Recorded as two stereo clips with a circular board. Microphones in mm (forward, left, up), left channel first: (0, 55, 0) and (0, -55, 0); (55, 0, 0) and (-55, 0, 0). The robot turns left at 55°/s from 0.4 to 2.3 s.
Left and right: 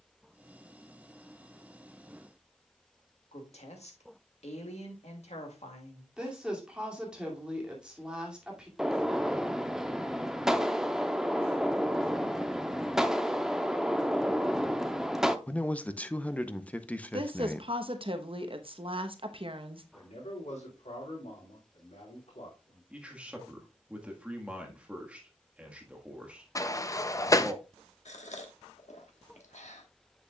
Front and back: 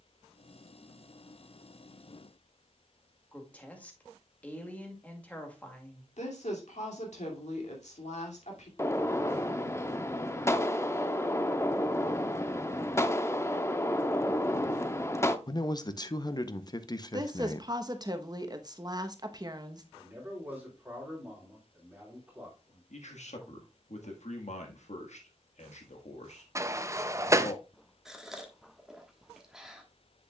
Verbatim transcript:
Grotesque, alien, and terrifying. This is positively its last appearance. When it was the two hundred fifty-fifth This night. Is positively its last appearance. There never was a prouder mama than Madame Clock. Eat your supper with a free mind first, answered the horse. Well,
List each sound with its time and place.
3.3 s a woman speaking: 80° left, 2 m
6.2 s a woman speaking: 5° right, 2.5 m
8.8 s a gunshot: 10° right, 0.6 m
15.5 s a man speaking: 20° left, 0.6 m
17.1 s a woman speaking: 125° right, 0.9 m
19.9 s a man speaking: 105° left, 3 m
22.9 s a man speaking: 10° right, 1.5 m
26.6 s a sliding door: 135° left, 0.5 m
28.1 s a gasp: 95° left, 1.3 m